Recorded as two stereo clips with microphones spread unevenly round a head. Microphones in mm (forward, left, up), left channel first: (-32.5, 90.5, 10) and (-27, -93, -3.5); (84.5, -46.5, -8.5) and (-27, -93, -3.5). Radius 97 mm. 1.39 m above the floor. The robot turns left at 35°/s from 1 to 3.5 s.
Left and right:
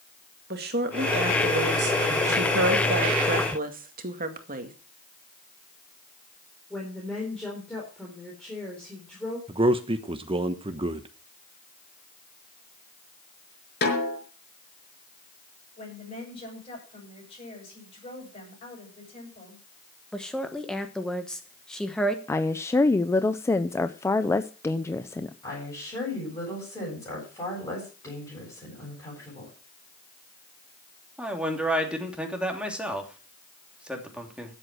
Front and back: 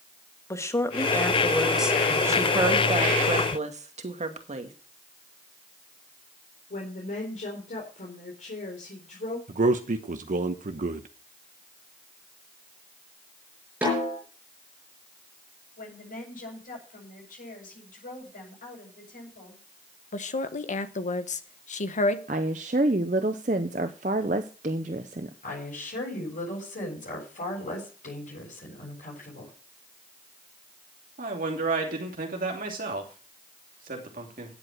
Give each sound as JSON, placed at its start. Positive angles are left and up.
{"t": 0.5, "sound": "a woman speaking", "azimuth_deg": -45, "distance_m": 2.0}
{"t": 6.7, "sound": "a woman speaking", "azimuth_deg": 5, "distance_m": 4.0}
{"t": 9.5, "sound": "a man speaking", "azimuth_deg": -150, "distance_m": 1.0}
{"t": 13.8, "sound": "a snare drum", "azimuth_deg": 120, "distance_m": 5.5}
{"t": 15.8, "sound": "a woman speaking", "azimuth_deg": 30, "distance_m": 8.0}
{"t": 20.1, "sound": "a woman speaking", "azimuth_deg": 5, "distance_m": 1.2}
{"t": 22.3, "sound": "a woman speaking", "azimuth_deg": 170, "distance_m": 0.6}
{"t": 25.4, "sound": "a woman speaking", "azimuth_deg": 15, "distance_m": 7.5}
{"t": 31.2, "sound": "a man speaking", "azimuth_deg": -175, "distance_m": 3.0}